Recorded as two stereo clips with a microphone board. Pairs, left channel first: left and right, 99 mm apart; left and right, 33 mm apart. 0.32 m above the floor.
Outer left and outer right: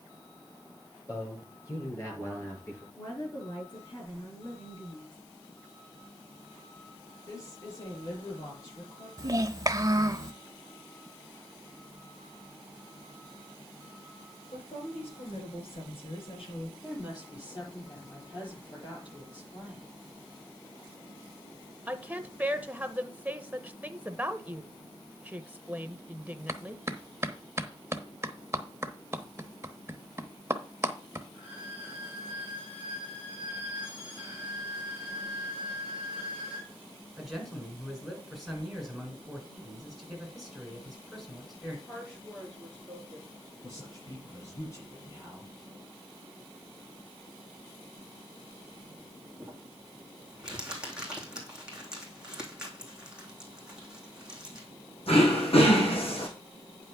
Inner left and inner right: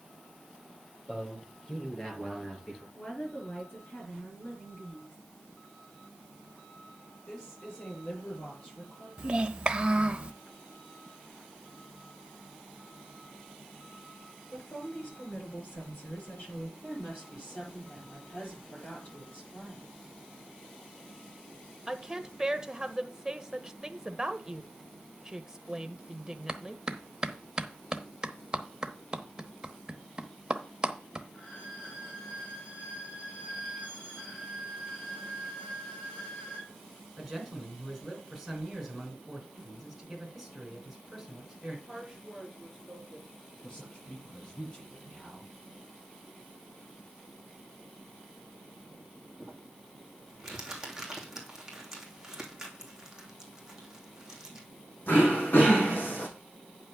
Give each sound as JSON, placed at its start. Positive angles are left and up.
{"t": 1.1, "sound": "a man speaking", "side_deg": 30, "distance_m": 6.5}
{"t": 3.0, "sound": "a woman speaking", "side_deg": 45, "distance_m": 6.0}
{"t": 7.3, "sound": "a woman speaking", "side_deg": 35, "distance_m": 6.0}
{"t": 9.2, "sound": "a child speaking", "side_deg": -35, "distance_m": 0.5}
{"t": 14.5, "sound": "a woman speaking", "side_deg": 65, "distance_m": 4.5}
{"t": 16.8, "sound": "a woman speaking", "side_deg": 50, "distance_m": 8.0}
{"t": 21.9, "sound": "a woman speaking", "side_deg": -15, "distance_m": 0.9}
{"t": 26.5, "sound": "a clap", "side_deg": -25, "distance_m": 1.0}
{"t": 31.3, "sound": "a violin", "side_deg": 60, "distance_m": 5.5}
{"t": 37.2, "sound": "a man speaking", "side_deg": 5, "distance_m": 4.5}
{"t": 41.9, "sound": "a woman speaking", "side_deg": 10, "distance_m": 4.5}
{"t": 43.6, "sound": "a man speaking", "side_deg": 35, "distance_m": 6.0}
{"t": 49.4, "sound": "crumpling", "side_deg": -10, "distance_m": 3.0}
{"t": 55.1, "sound": "throat clearing", "side_deg": 75, "distance_m": 3.0}